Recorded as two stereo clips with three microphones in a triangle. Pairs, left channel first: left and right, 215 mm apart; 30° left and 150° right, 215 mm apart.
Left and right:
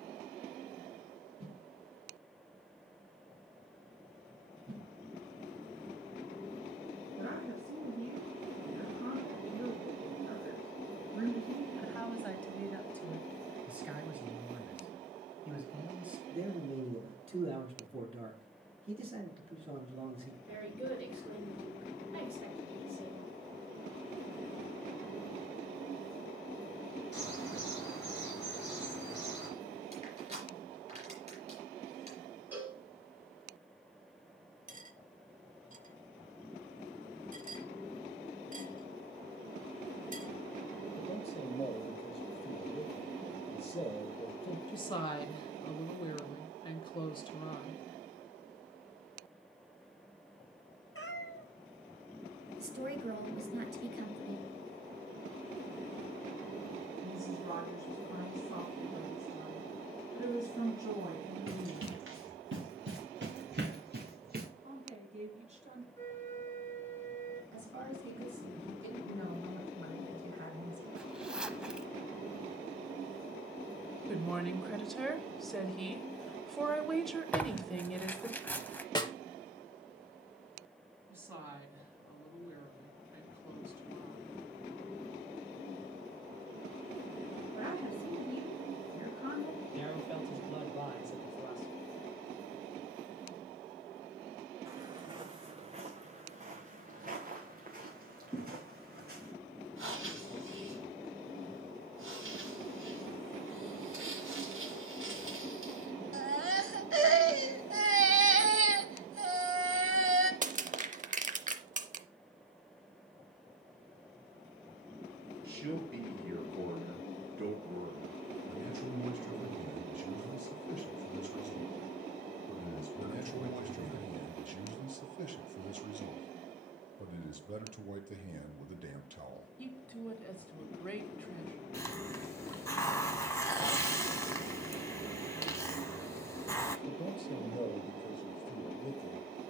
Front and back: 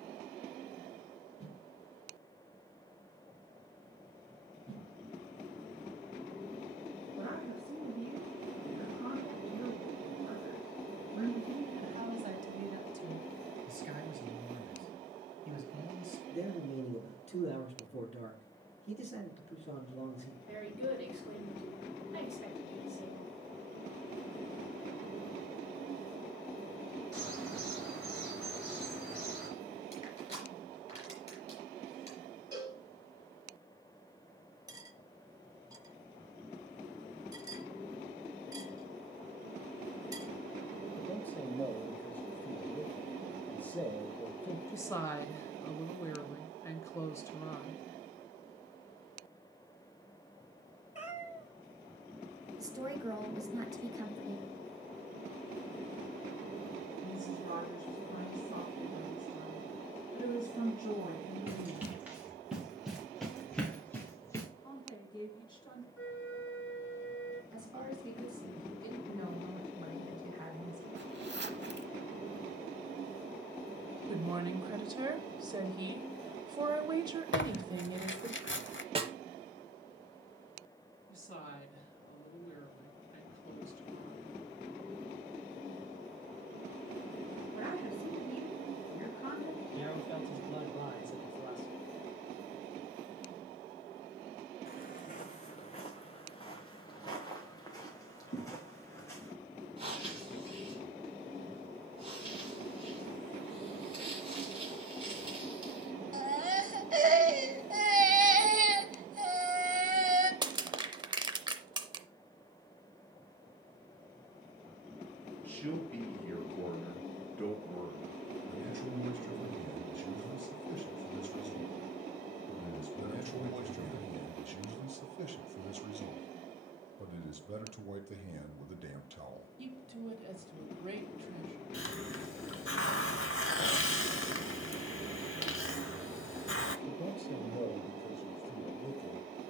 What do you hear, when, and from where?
1.4 s a whoosh: 30° right, 4 m
7.2 s a woman speaking: 70° right, 3.5 m
11.8 s a woman speaking: 170° left, 1.5 m
13.7 s a man speaking: 170° right, 1.9 m
16.3 s a man speaking: 30° right, 3.5 m
20.5 s a woman speaking: 30° right, 5.5 m
27.1 s a bird: 60° right, 5.5 m
29.9 s crushing: 30° right, 4 m
32.5 s a cowbell: 10° right, 2 m
34.7 s cutlery clinking: 85° right, 0.6 m
41.0 s a man speaking: 105° left, 1.3 m
44.7 s a woman speaking: 80° left, 1.2 m
51.0 s a cat meowing: 85° left, 0.8 m
52.6 s a woman speaking: 80° right, 1.6 m
57.0 s a woman speaking: 15° right, 4 m
61.5 s running footsteps: 70° right, 3.5 m; by 64.5 s 45° right, 2 m
64.6 s a woman speaking: 35° right, 2.5 m
66.0 s a flute: 10° left, 1.3 m
67.5 s a woman speaking: 80° right, 3.5 m
71.0 s a zipper: 175° right, 0.6 m
74.1 s a woman speaking: 175° left, 0.9 m
77.3 s tearing paper: 10° left, 0.5 m
79.0 s a snare drum: 155° left, 0.6 m
81.1 s a woman speaking: 15° right, 2 m
87.5 s a woman speaking: 20° right, 5 m
89.7 s a man speaking: 40° right, 6 m
94.7 s footsteps: 15° right, 1.1 m; by 99.3 s 45° right, 3.5 m
98.3 s a thud: straight ahead, 2.5 m
99.8 s breathing: 85° right, 3 m
106.1 s a baby crying: 95° right, 0.6 m
110.4 s crushing: 95° right, 0.7 m
115.4 s a man speaking: 50° right, 3.5 m
118.5 s a man speaking: 140° right, 2.5 m
123.0 s a man speaking: 115° right, 1.0 m
129.6 s a woman speaking: 170° left, 1.1 m
131.7 s a hiss: 15° left, 0.5 m
136.9 s a man speaking: 50° left, 0.9 m